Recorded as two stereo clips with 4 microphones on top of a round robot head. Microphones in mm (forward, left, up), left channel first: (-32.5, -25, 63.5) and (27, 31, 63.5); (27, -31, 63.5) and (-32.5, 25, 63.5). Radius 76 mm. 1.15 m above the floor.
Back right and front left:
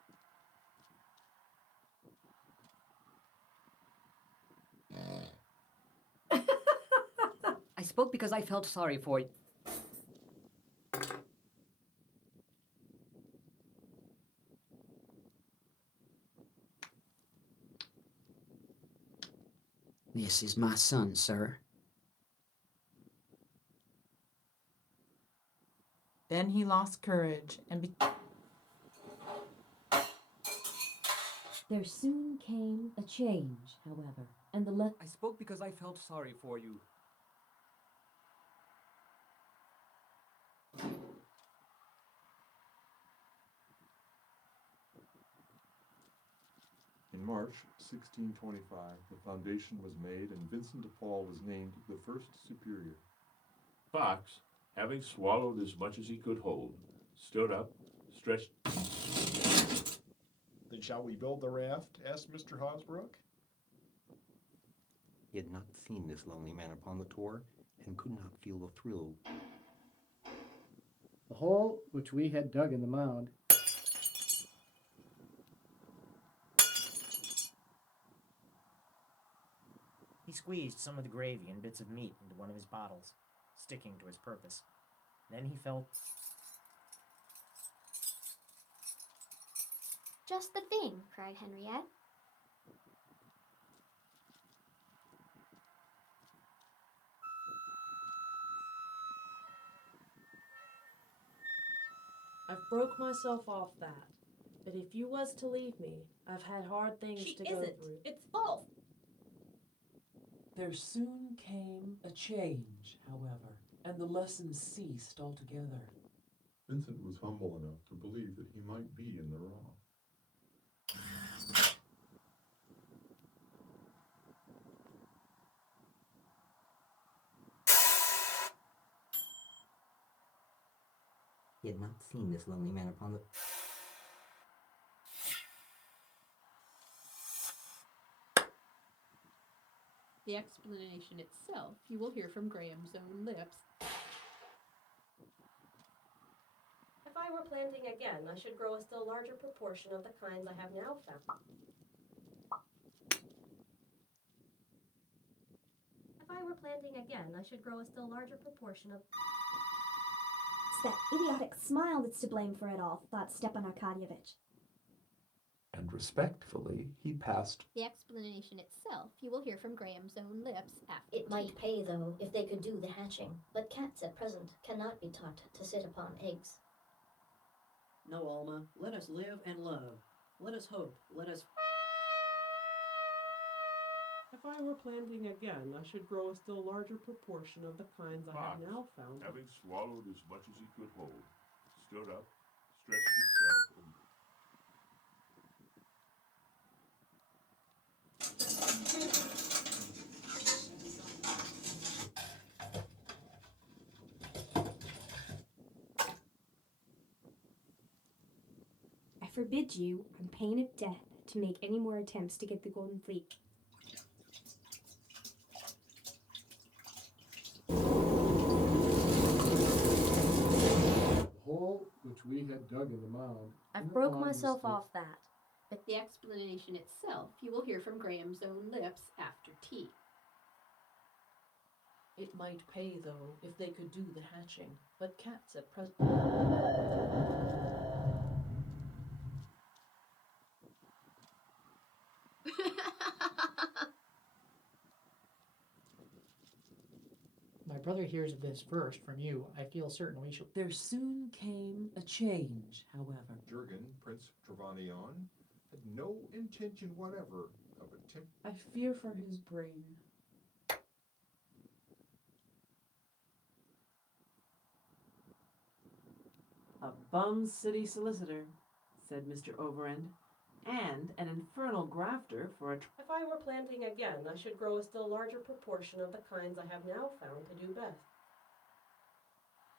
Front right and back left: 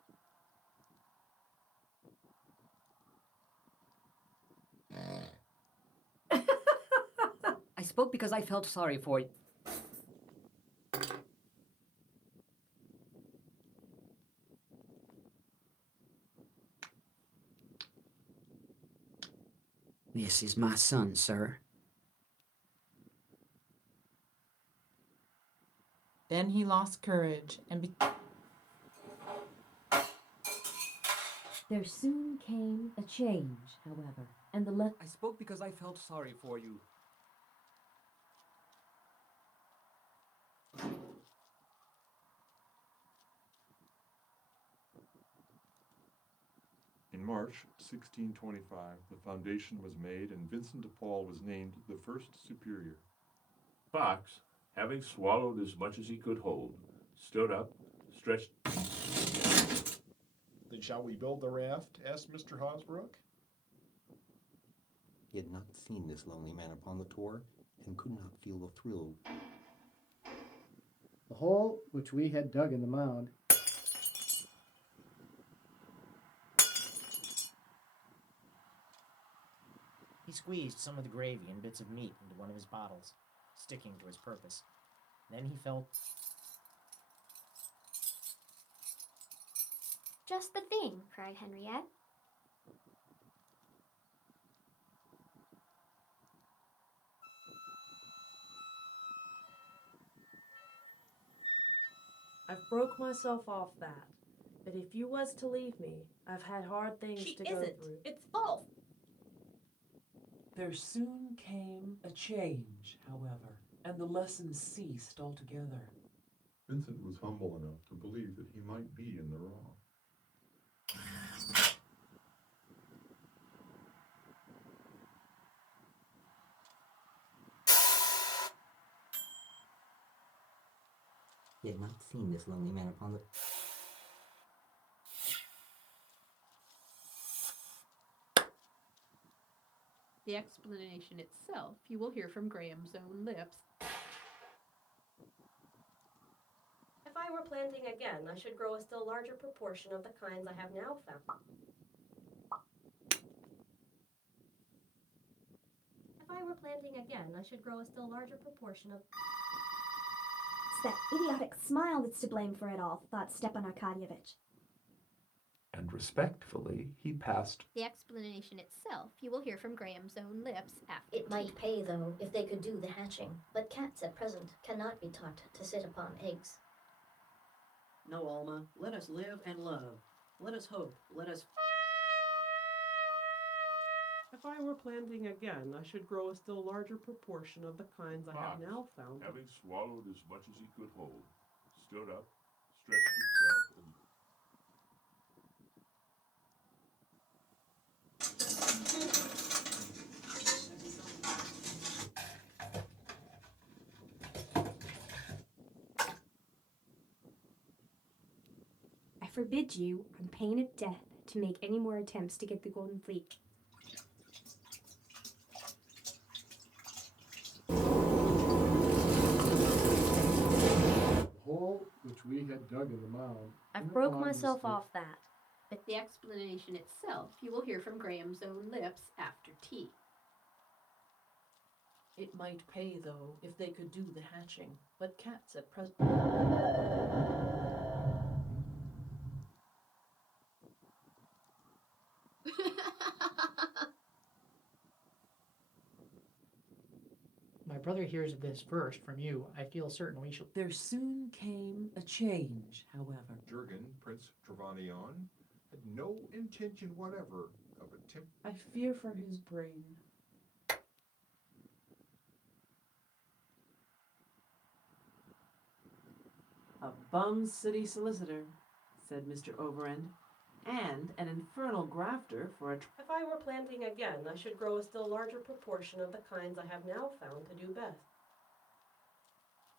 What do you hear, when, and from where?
4.9 s a squeak: 40° left, 0.8 m
6.3 s a giggle: 60° left, 0.6 m
7.8 s a man speaking: 5° right, 0.6 m
9.3 s cutlery clinking: 80° left, 1.5 m
10.9 s cutlery clinking: 155° left, 0.6 m
16.8 s a crack: 165° right, 0.8 m
20.1 s a man speaking: 170° right, 0.5 m
26.3 s a woman speaking: 175° left, 0.7 m
28.0 s dishes clattering: 70° left, 2.0 m
31.7 s a woman speaking: 25° left, 0.6 m
35.0 s a man speaking: 90° left, 0.7 m
40.7 s a microwave: 35° left, 1.6 m
47.1 s a man speaking: 55° left, 1.0 m
53.9 s a man speaking: 70° left, 1.2 m
58.6 s scissors: 70° left, 1.4 m
60.7 s a man speaking: straight behind, 0.7 m
65.3 s a man speaking: 30° right, 0.6 m
69.2 s ticking: 60° left, 2.5 m
71.3 s a man speaking: 15° right, 0.6 m
73.5 s breaking glass: 20° left, 0.8 m
80.3 s a man speaking: 105° left, 0.7 m
85.9 s keys jangling: 105° left, 0.6 m
90.3 s a woman speaking: 10° left, 0.9 m
97.2 s a flute: 25° right, 0.5 m
102.5 s a woman speaking: 20° left, 1.0 m
107.2 s a woman speaking: 40° left, 1.2 m
110.6 s a woman speaking: 60° left, 3 m
116.7 s a man speaking: 60° left, 2 m
120.9 s a camera shutter: 60° left, 2 m
127.7 s a whoosh: 80° right, 0.6 m
129.1 s a microwave: 65° left, 3 m
131.6 s a man speaking: 175° left, 1.0 m
133.3 s a whoosh: 130° left, 0.6 m
138.4 s a clap: 105° left, 0.5 m
140.3 s a woman speaking: 60° left, 0.8 m
143.8 s a gunshot: 65° left, 0.9 m
147.1 s a woman speaking: 45° left, 2.5 m
151.3 s a pop: 80° left, 0.9 m
153.1 s breaking glass: 145° left, 0.6 m
156.2 s a woman speaking: 170° left, 1.2 m
159.1 s a phone ringing: 65° left, 2.5 m
160.7 s a woman speaking: 30° left, 0.6 m
165.7 s a man speaking: 25° left, 1.1 m
167.8 s a woman speaking: 45° left, 0.7 m
171.1 s a woman speaking: 55° left, 2.5 m
178.1 s a man speaking: 55° left, 1.5 m
181.6 s a trumpet: 80° left, 1.5 m
184.3 s a woman speaking: 55° left, 0.8 m
188.3 s a man speaking: 95° left, 1.4 m
192.9 s an alarm: 55° left, 2 m
198.2 s a dropped coin: 50° left, 0.9 m
202.2 s a rattle: 70° left, 3 m
206.0 s a splash: 45° left, 0.7 m
209.2 s a woman speaking: 55° left, 1.1 m
213.3 s a splash: 35° left, 1.7 m
217.7 s a zipper: 65° left, 0.8 m
221.3 s a man speaking: 65° left, 3 m
223.7 s a woman speaking: 30° left, 0.8 m
225.9 s a woman speaking: 60° left, 2 m
232.2 s a woman speaking: 75° left, 1.7 m
236.0 s an explosion: 65° left, 2.5 m
242.4 s laughter: 125° left, 0.9 m
247.7 s a man speaking: 35° left, 1.2 m
250.6 s a woman speaking: 80° left, 1.0 m
253.5 s a man speaking: 70° left, 2.5 m
258.4 s a woman speaking: 70° left, 1.2 m
260.7 s a clap: 55° left, 2.5 m
266.8 s a woman speaking: 50° left, 1.2 m
273.0 s a woman speaking: 40° left, 2.5 m